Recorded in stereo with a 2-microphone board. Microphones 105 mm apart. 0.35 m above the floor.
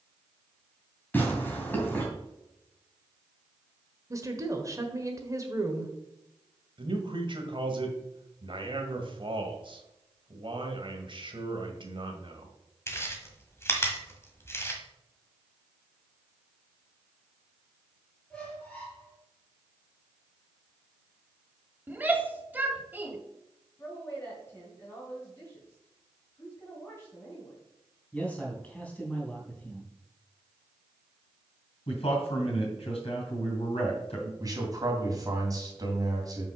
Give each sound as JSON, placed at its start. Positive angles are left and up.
{"t": 1.1, "sound": "tearing paper", "side_deg": 20, "distance_m": 2.5}
{"t": 4.1, "sound": "a woman speaking", "side_deg": -30, "distance_m": 1.3}
{"t": 6.8, "sound": "a man speaking", "side_deg": -55, "distance_m": 1.5}
{"t": 12.9, "sound": "chewing", "side_deg": 25, "distance_m": 1.4}
{"t": 18.3, "sound": "a squeak", "side_deg": 10, "distance_m": 3.0}
{"t": 21.9, "sound": "a shout", "side_deg": -15, "distance_m": 1.5}
{"t": 23.8, "sound": "a woman speaking", "side_deg": 25, "distance_m": 3.0}
{"t": 28.1, "sound": "a man speaking", "side_deg": 15, "distance_m": 3.0}
{"t": 31.9, "sound": "a man speaking", "side_deg": 65, "distance_m": 3.0}
{"t": 34.4, "sound": "a man speaking", "side_deg": -35, "distance_m": 2.5}